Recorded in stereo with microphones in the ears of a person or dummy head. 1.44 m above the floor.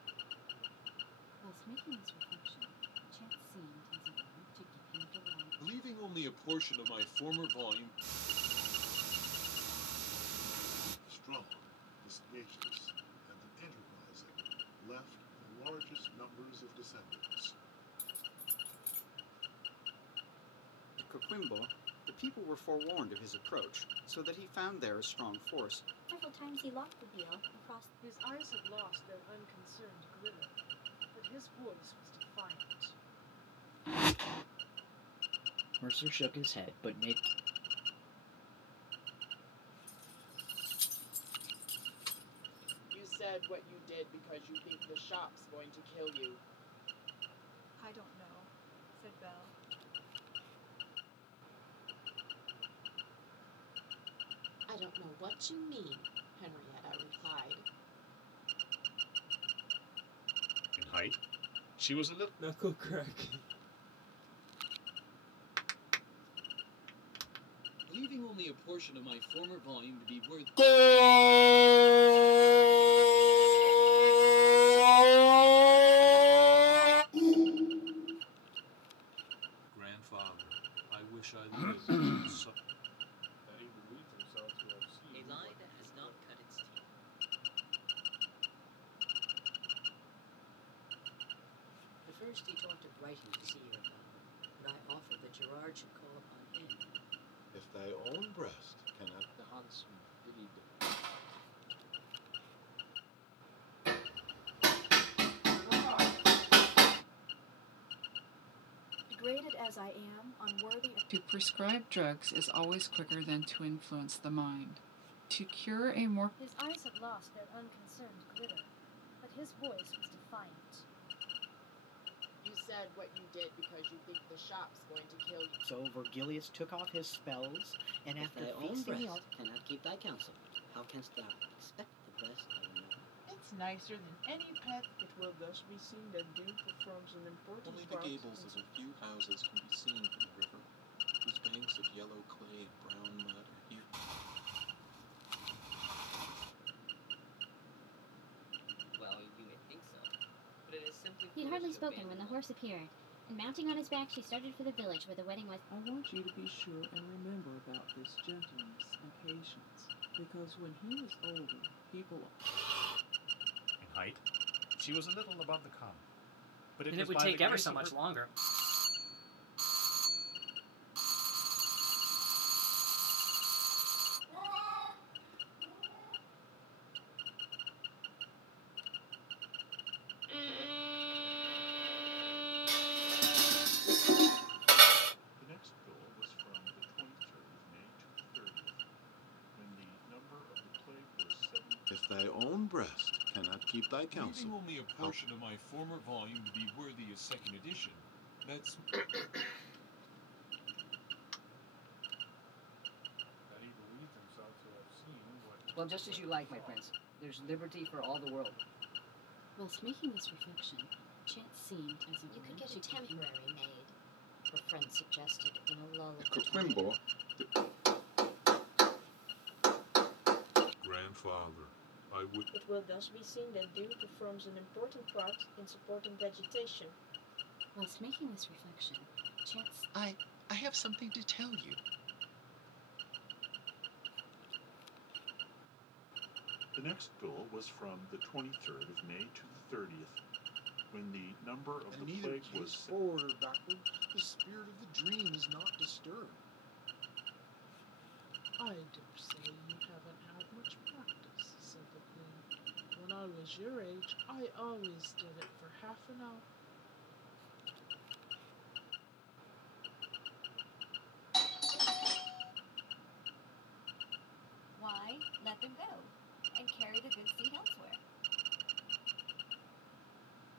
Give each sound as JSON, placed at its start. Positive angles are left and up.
{"t": 1.4, "sound": "a woman speaking", "side_deg": 15, "distance_m": 0.8}
{"t": 5.6, "sound": "a man speaking", "side_deg": 25, "distance_m": 0.8}
{"t": 8.0, "sound": "ticking", "side_deg": -90, "distance_m": 0.7}
{"t": 11.1, "sound": "a man speaking", "side_deg": 40, "distance_m": 1.2}
{"t": 18.0, "sound": "keys jangling", "side_deg": 5, "distance_m": 0.6}
{"t": 21.0, "sound": "a man speaking", "side_deg": 60, "distance_m": 0.5}
{"t": 26.1, "sound": "a woman speaking", "side_deg": 30, "distance_m": 1.2}
{"t": 28.0, "sound": "a woman speaking", "side_deg": -5, "distance_m": 1.4}
{"t": 33.9, "sound": "a whoosh", "side_deg": 0, "distance_m": 0.6}
{"t": 35.8, "sound": "a man speaking", "side_deg": 20, "distance_m": 0.8}
{"t": 37.2, "sound": "a clink", "side_deg": 20, "distance_m": 1.4}
{"t": 39.9, "sound": "keys jangling", "side_deg": 30, "distance_m": 1.3}
{"t": 42.9, "sound": "a woman speaking", "side_deg": 25, "distance_m": 0.5}
{"t": 47.8, "sound": "a woman speaking", "side_deg": -5, "distance_m": 1.0}
{"t": 54.7, "sound": "a woman speaking", "side_deg": -35, "distance_m": 1.1}
{"t": 60.8, "sound": "a man speaking", "side_deg": 55, "distance_m": 0.9}
{"t": 62.4, "sound": "a crack", "side_deg": -15, "distance_m": 0.7}
{"t": 67.9, "sound": "a man speaking", "side_deg": 50, "distance_m": 1.3}
{"t": 70.6, "sound": "a shout", "side_deg": 45, "distance_m": 0.6}
{"t": 77.1, "sound": "a shout", "side_deg": 30, "distance_m": 1.0}
{"t": 79.7, "sound": "a man speaking", "side_deg": -75, "distance_m": 0.9}
{"t": 81.5, "sound": "throat clearing", "side_deg": 35, "distance_m": 0.5}
{"t": 83.5, "sound": "a man speaking", "side_deg": 30, "distance_m": 1.3}
{"t": 85.1, "sound": "a man speaking", "side_deg": -40, "distance_m": 1.1}
{"t": 92.1, "sound": "a man speaking", "side_deg": -70, "distance_m": 0.9}
{"t": 97.5, "sound": "a man speaking", "side_deg": 40, "distance_m": 0.9}
{"t": 99.4, "sound": "a man speaking", "side_deg": -15, "distance_m": 1.3}
{"t": 100.8, "sound": "a gunshot", "side_deg": -50, "distance_m": 0.7}
{"t": 103.8, "sound": "hammering", "side_deg": -60, "distance_m": 0.8}
{"t": 109.1, "sound": "a woman speaking", "side_deg": 25, "distance_m": 1.1}
{"t": 111.1, "sound": "a woman speaking", "side_deg": -45, "distance_m": 0.7}
{"t": 116.4, "sound": "a woman speaking", "side_deg": 15, "distance_m": 0.6}
{"t": 122.4, "sound": "a woman speaking", "side_deg": 25, "distance_m": 1.0}
{"t": 125.6, "sound": "a man speaking", "side_deg": 10, "distance_m": 0.6}
{"t": 128.2, "sound": "a man speaking", "side_deg": -25, "distance_m": 0.9}
{"t": 133.3, "sound": "a woman speaking", "side_deg": 15, "distance_m": 1.6}
{"t": 135.0, "sound": "a woman speaking", "side_deg": -10, "distance_m": 1.3}
{"t": 137.7, "sound": "a man speaking", "side_deg": -20, "distance_m": 1.5}
{"t": 143.9, "sound": "tearing paper", "side_deg": -15, "distance_m": 2.0}
{"t": 149.0, "sound": "a man speaking", "side_deg": 50, "distance_m": 1.1}
{"t": 151.4, "sound": "a woman speaking", "side_deg": -30, "distance_m": 0.8}
{"t": 155.7, "sound": "a woman speaking", "side_deg": 45, "distance_m": 0.6}
{"t": 162.4, "sound": "breathing", "side_deg": -10, "distance_m": 1.9}
{"t": 163.8, "sound": "a man speaking", "side_deg": 40, "distance_m": 0.8}
{"t": 166.9, "sound": "a man speaking", "side_deg": -85, "distance_m": 1.0}
{"t": 168.4, "sound": "a doorbell", "side_deg": -25, "distance_m": 1.5}
{"t": 174.3, "sound": "a cat meowing", "side_deg": -25, "distance_m": 1.0}
{"t": 180.3, "sound": "a violin", "side_deg": 0, "distance_m": 0.5}
{"t": 182.7, "sound": "dishes clattering", "side_deg": -60, "distance_m": 1.2}
{"t": 185.4, "sound": "a man speaking", "side_deg": 10, "distance_m": 1.1}
{"t": 191.9, "sound": "a man speaking", "side_deg": 75, "distance_m": 0.5}
{"t": 194.1, "sound": "a man speaking", "side_deg": 40, "distance_m": 0.8}
{"t": 198.9, "sound": "throat clearing", "side_deg": 15, "distance_m": 1.1}
{"t": 203.5, "sound": "a man speaking", "side_deg": -25, "distance_m": 0.5}
{"t": 205.8, "sound": "a man speaking", "side_deg": 5, "distance_m": 1.2}
{"t": 209.6, "sound": "a woman speaking", "side_deg": 35, "distance_m": 0.8}
{"t": 212.3, "sound": "a woman speaking", "side_deg": 50, "distance_m": 1.0}
{"t": 216.2, "sound": "a man speaking", "side_deg": -15, "distance_m": 1.4}
{"t": 217.6, "sound": "a thud", "side_deg": -50, "distance_m": 1.1}
{"t": 220.8, "sound": "a man speaking", "side_deg": 55, "distance_m": 0.7}
{"t": 222.5, "sound": "a woman speaking", "side_deg": 45, "distance_m": 0.9}
{"t": 227.8, "sound": "a woman speaking", "side_deg": -40, "distance_m": 1.1}
{"t": 229.9, "sound": "a woman speaking", "side_deg": -45, "distance_m": 0.5}
{"t": 236.8, "sound": "a man speaking", "side_deg": 20, "distance_m": 1.2}
{"t": 241.9, "sound": "a man speaking", "side_deg": -20, "distance_m": 1.0}
{"t": 248.6, "sound": "a woman speaking", "side_deg": 5, "distance_m": 1.0}
{"t": 255.4, "sound": "a thud", "side_deg": 35, "distance_m": 1.0}
{"t": 261.3, "sound": "a doorbell", "side_deg": 5, "distance_m": 0.7}
{"t": 264.8, "sound": "a woman speaking", "side_deg": 35, "distance_m": 1.7}